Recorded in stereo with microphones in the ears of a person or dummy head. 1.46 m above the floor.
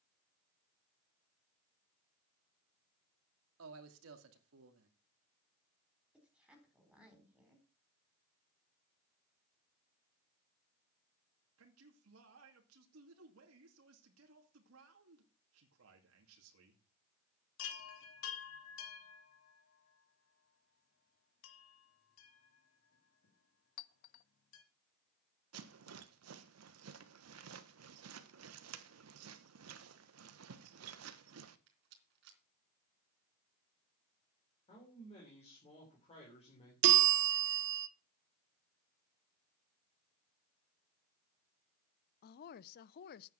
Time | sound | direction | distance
3.6 | a man speaking | 80° right | 2.5 m
6.1 | a woman speaking | centre (ahead or behind) | 4 m
11.6 | a man speaking | 85° right | 2.5 m
17.6 | a chime | 80° left | 2.5 m
23.8 | a clink | 50° left (ahead or behind) | 0.9 m
25.5 | a rattle | 85° right | 1.2 m
31.7 | a rattle | 70° right (ahead or behind) | 3.5 m
34.7 | a man speaking | 35° left (ahead or behind) | 4 m
36.8 | a bell | 65° right (ahead or behind) | 1.1 m
42.2 | a woman speaking | 55° left (ahead or behind) | 0.7 m